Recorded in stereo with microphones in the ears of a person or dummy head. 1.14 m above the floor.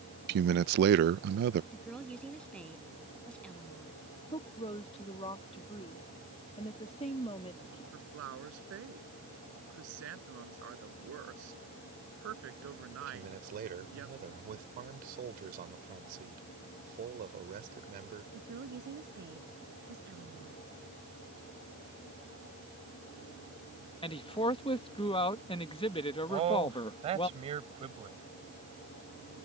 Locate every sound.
0.3 s a man speaking: 55° right (ahead or behind)
1.7 s a woman speaking: centre (ahead or behind)
4.3 s a woman speaking: 25° left (ahead or behind)
7.9 s a woman speaking: 75° right (ahead or behind)
13.1 s a man speaking: 55° right (ahead or behind)
18.3 s a woman speaking: 55° right (ahead or behind)
24.0 s a man speaking: 25° left (ahead or behind)
26.3 s a man speaking: 35° right (ahead or behind)